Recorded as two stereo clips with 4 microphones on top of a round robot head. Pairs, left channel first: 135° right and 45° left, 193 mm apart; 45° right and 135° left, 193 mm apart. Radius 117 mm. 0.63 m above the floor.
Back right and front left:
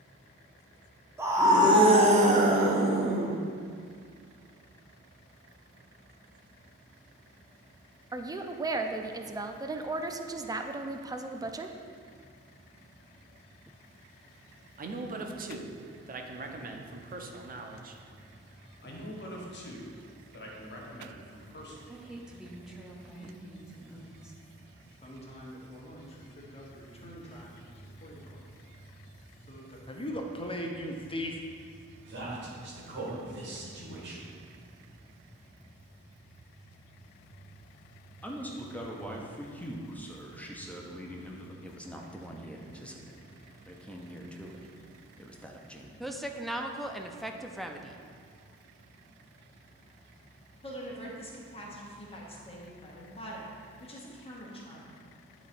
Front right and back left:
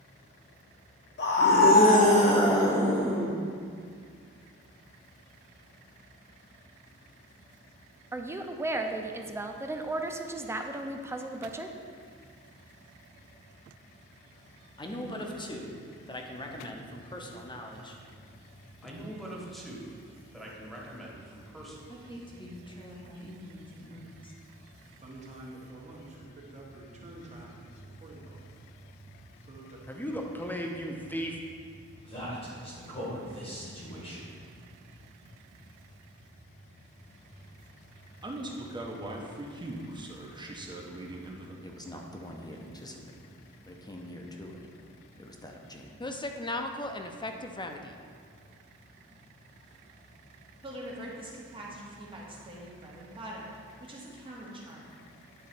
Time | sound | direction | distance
1.2 | a scream | 30° right | 1.1 m
8.1 | a woman speaking | 80° left | 0.5 m
14.8 | a man speaking | 15° left | 0.8 m
18.8 | a man speaking | 135° right | 1.4 m
21.9 | a woman speaking | 35° right | 1.1 m
25.0 | a man speaking | 175° left | 1.3 m
29.9 | a man speaking | 115° right | 0.7 m
32.0 | a man speaking | 15° left | 2 m
38.2 | a man speaking | 155° left | 0.8 m
41.6 | a man speaking | 60° right | 0.7 m
46.0 | a woman speaking | 45° right | 0.5 m
50.6 | a woman speaking | 175° right | 1.3 m